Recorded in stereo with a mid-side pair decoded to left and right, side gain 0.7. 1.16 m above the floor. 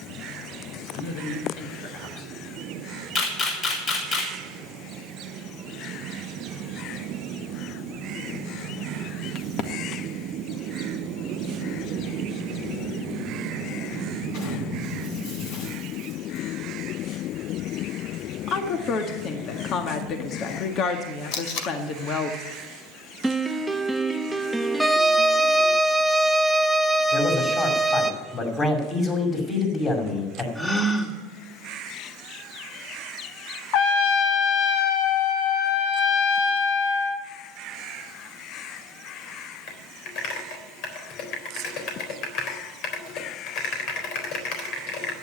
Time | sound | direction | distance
0.9 | a man speaking | 65° left | 5 m
3.1 | a camera shutter | 45° left | 5.5 m
9.3 | a crack | 55° left | 1.9 m
14.3 | an explosion | 65° left | 9.5 m
18.5 | a woman speaking | 50° left | 1.7 m
21.3 | tape being pulled | 65° left | 2 m
23.2 | a piano | 5° right | 1.0 m
24.8 | a violin | straight ahead | 0.9 m
27.1 | a man speaking | 30° left | 5.5 m
30.6 | a gasp | 20° left | 2.5 m
33.7 | a trumpet | 65° left | 1.6 m
39.7 | typing on a keyboard | 60° left | 3.5 m